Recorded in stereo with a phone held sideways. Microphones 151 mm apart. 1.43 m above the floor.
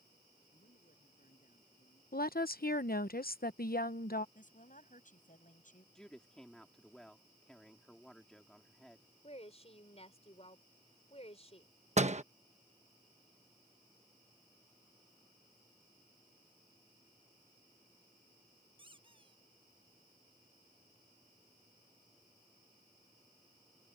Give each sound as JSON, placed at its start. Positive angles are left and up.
{"t": 0.5, "sound": "a man speaking", "side_deg": 65}
{"t": 2.1, "sound": "a woman speaking", "side_deg": 75}
{"t": 4.3, "sound": "a woman speaking", "side_deg": 60}
{"t": 6.0, "sound": "a woman speaking", "side_deg": 5}
{"t": 9.2, "sound": "a woman speaking", "side_deg": 40}
{"t": 12.0, "sound": "a door slam", "side_deg": -50}
{"t": 18.8, "sound": "a squeak", "side_deg": -35}